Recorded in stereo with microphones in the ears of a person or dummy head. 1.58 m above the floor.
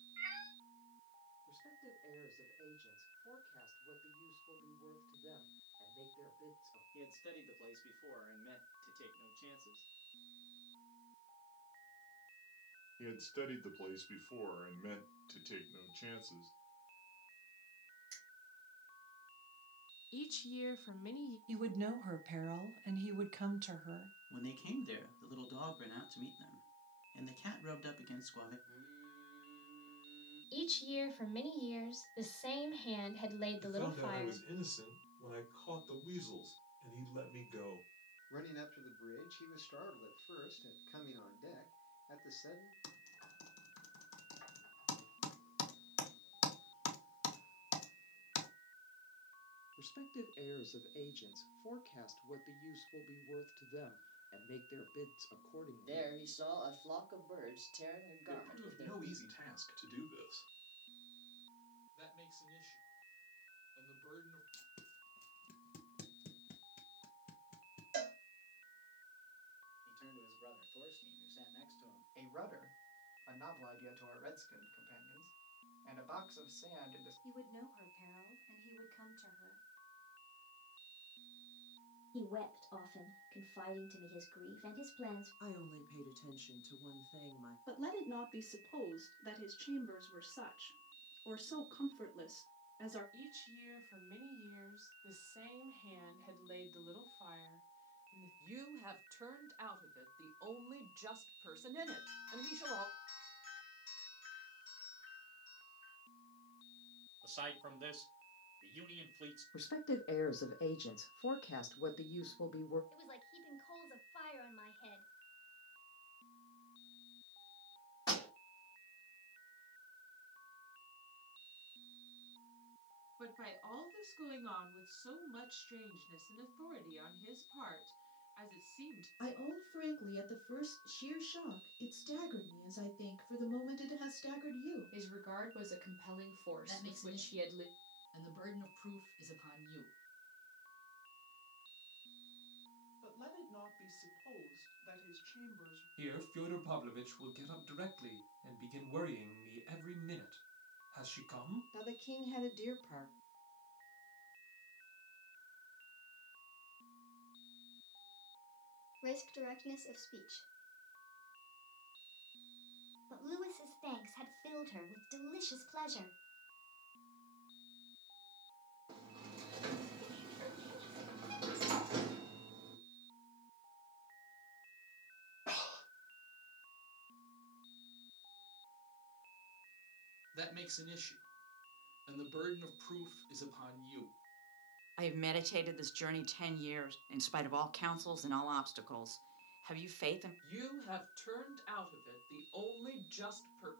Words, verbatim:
Prospective heirs of agents forecast what the use will be worth to them and make their bids. He had studied the place before and meant to take no chances. He had studied the place before and meant to take no chances. Each year for many years, he would know her peril, and he would come to her. When they came there, the little dog ran out to meet them, and the cat rubbed up against Guave. Each year for many years, the same hand had laid the I little fire. I was innocent when I caught the weasels, and he let me go. Running up to the bridge, he was startled at first at coming on deck at the sudden... Prospective heirs of agents forecast what the use will be worth to them and make their bids accordingly. There he saw a flock of birds tearing a garment. It proved no easy task to do this. That makes an issue, and the burden of... He turned to his brother Thorstein, who sat next to him. A rudder, a novel idea to our red-skinned companions, and a box of sand in this... He would know her peril, and he would come to her. He wept often, confiding to me his grief and his plans. I only paid attention to one thing, my... But let it not be supposed that his chambers were such, or so comfortless, as are... Each year for many years, the same hand had laid the little fire, and the... You have turned out of it the only just person in it, and we shall all... Aside from this, the Union fleets... Prospective heirs of agents forecast what the use will be worth... It was like heaping coals of fire on my head. But by all this going on with so much strangeness and authority on his part, as it seemed... I own frankly, at the first sheer shock, it staggered me, as I think, for the moment it has staggered you. His regard was a compelling force that makes which he had lived, and the burden of proof is upon you. But let it not be supposed that his chambers... Here, Fyodor Pavlovich will get up directly and begin worrying me every minute. Has she come? Now the king had a deer park. Risk directness of speech. But Louis's thanks had filled her with delicious pleasure. That makes an issue, and the burden of proof is upon you. I have meditated this journey ten years, in spite of all counsels and all obstacles. Have you faith in... You have turned out of it the only just purpose.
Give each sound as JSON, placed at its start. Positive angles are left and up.
{"t": 0.2, "sound": "a cat meowing", "side_deg": -20, "distance_m": 2.0}
{"t": 1.5, "sound": "a woman speaking", "side_deg": 5, "distance_m": 3.5}
{"t": 6.9, "sound": "a man speaking", "side_deg": 45, "distance_m": 3.0}
{"t": 13.0, "sound": "a man speaking", "side_deg": 25, "distance_m": 1.4}
{"t": 18.1, "sound": "a finger snap", "side_deg": -35, "distance_m": 1.7}
{"t": 20.1, "sound": "a woman speaking", "side_deg": 80, "distance_m": 0.7}
{"t": 21.5, "sound": "a woman speaking", "side_deg": -45, "distance_m": 0.7}
{"t": 24.3, "sound": "a man speaking", "side_deg": 80, "distance_m": 1.3}
{"t": 28.7, "sound": "singing", "side_deg": -15, "distance_m": 1.8}
{"t": 30.5, "sound": "a woman speaking", "side_deg": 35, "distance_m": 1.0}
{"t": 33.6, "sound": "a man speaking", "side_deg": 30, "distance_m": 3.5}
{"t": 38.3, "sound": "a man speaking", "side_deg": 60, "distance_m": 1.0}
{"t": 42.8, "sound": "typing on a keyboard", "side_deg": 75, "distance_m": 0.9}
{"t": 49.8, "sound": "a woman speaking", "side_deg": 45, "distance_m": 0.7}
{"t": 55.9, "sound": "a man speaking", "side_deg": -40, "distance_m": 1.6}
{"t": 58.3, "sound": "a man speaking", "side_deg": 10, "distance_m": 3.0}
{"t": 61.9, "sound": "a man speaking", "side_deg": 10, "distance_m": 4.0}
{"t": 64.5, "sound": "tape being pulled", "side_deg": 40, "distance_m": 0.6}
{"t": 67.9, "sound": "a cowbell", "side_deg": -40, "distance_m": 1.0}
{"t": 69.8, "sound": "a man speaking", "side_deg": 10, "distance_m": 3.0}
{"t": 72.2, "sound": "a man speaking", "side_deg": -5, "distance_m": 2.5}
{"t": 77.2, "sound": "a woman speaking", "side_deg": 15, "distance_m": 3.0}
{"t": 82.1, "sound": "a woman speaking", "side_deg": 0, "distance_m": 2.0}
{"t": 85.4, "sound": "a woman speaking", "side_deg": 65, "distance_m": 1.8}
{"t": 87.7, "sound": "a woman speaking", "side_deg": 15, "distance_m": 2.5}
{"t": 93.1, "sound": "a woman speaking", "side_deg": -20, "distance_m": 1.8}
{"t": 98.4, "sound": "a woman speaking", "side_deg": -15, "distance_m": 0.9}
{"t": 101.9, "sound": "a doorbell", "side_deg": 30, "distance_m": 2.0}
{"t": 107.2, "sound": "a man speaking", "side_deg": -40, "distance_m": 1.3}
{"t": 109.5, "sound": "a woman speaking", "side_deg": 70, "distance_m": 0.6}
{"t": 112.9, "sound": "a woman speaking", "side_deg": 35, "distance_m": 1.1}
{"t": 118.1, "sound": "a pop", "side_deg": 20, "distance_m": 2.0}
{"t": 123.2, "sound": "a woman speaking", "side_deg": -5, "distance_m": 3.0}
{"t": 129.2, "sound": "a woman speaking", "side_deg": 55, "distance_m": 1.8}
{"t": 134.9, "sound": "a woman speaking", "side_deg": -40, "distance_m": 1.1}
{"t": 136.7, "sound": "a man speaking", "side_deg": 60, "distance_m": 1.9}
{"t": 143.0, "sound": "a woman speaking", "side_deg": 40, "distance_m": 3.0}
{"t": 146.0, "sound": "a man speaking", "side_deg": -65, "distance_m": 1.7}
{"t": 151.7, "sound": "a woman speaking", "side_deg": 40, "distance_m": 0.8}
{"t": 159.0, "sound": "a woman speaking", "side_deg": 35, "distance_m": 1.2}
{"t": 163.1, "sound": "a woman speaking", "side_deg": -15, "distance_m": 1.3}
{"t": 168.9, "sound": "a sliding door", "side_deg": -25, "distance_m": 0.7}
{"t": 175.5, "sound": "breathing", "side_deg": 5, "distance_m": 2.5}
{"t": 180.3, "sound": "a man speaking", "side_deg": -55, "distance_m": 1.2}
{"t": 185.0, "sound": "a woman speaking", "side_deg": -85, "distance_m": 0.7}
{"t": 190.4, "sound": "a woman speaking", "side_deg": 30, "distance_m": 3.0}